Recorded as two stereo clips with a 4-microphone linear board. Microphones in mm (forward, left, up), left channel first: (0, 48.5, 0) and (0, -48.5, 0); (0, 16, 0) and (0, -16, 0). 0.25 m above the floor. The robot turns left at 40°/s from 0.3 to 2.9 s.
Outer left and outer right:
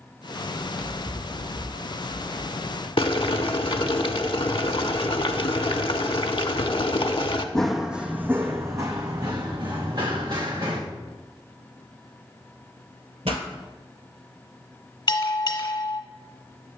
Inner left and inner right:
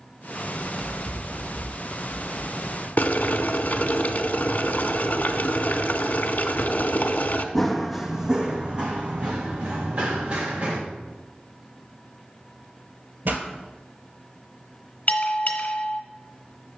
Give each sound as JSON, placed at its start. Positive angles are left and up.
{"t": 0.5, "sound": "running footsteps", "side_deg": -10, "distance_m": 1.7}
{"t": 3.0, "sound": "boiling", "side_deg": 60, "distance_m": 0.6}
{"t": 7.5, "sound": "running footsteps", "side_deg": 5, "distance_m": 0.6}
{"t": 13.2, "sound": "a pop", "side_deg": -85, "distance_m": 1.7}
{"t": 15.1, "sound": "a bell", "side_deg": 50, "distance_m": 1.0}